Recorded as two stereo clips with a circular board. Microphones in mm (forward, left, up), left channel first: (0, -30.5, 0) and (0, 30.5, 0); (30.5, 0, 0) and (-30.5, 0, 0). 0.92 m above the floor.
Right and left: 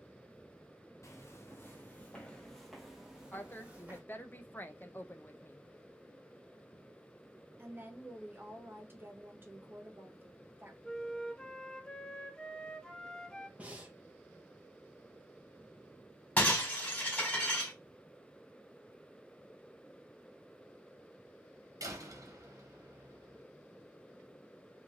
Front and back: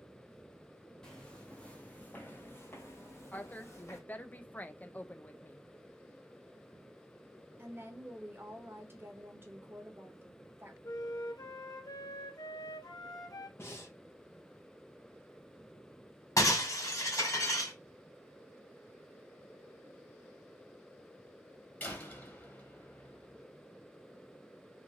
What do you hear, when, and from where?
1.0 s footsteps: 75° right, 1.3 m; by 4.0 s 30° left, 1.5 m
3.3 s a woman speaking: 55° right, 0.5 m
7.6 s a woman speaking: 135° left, 1.1 m
10.8 s a flute: 15° right, 0.6 m
13.6 s breathing: 30° left, 1.0 m
16.4 s breaking glass: 25° right, 1.7 m
21.8 s a door slam: 60° left, 1.4 m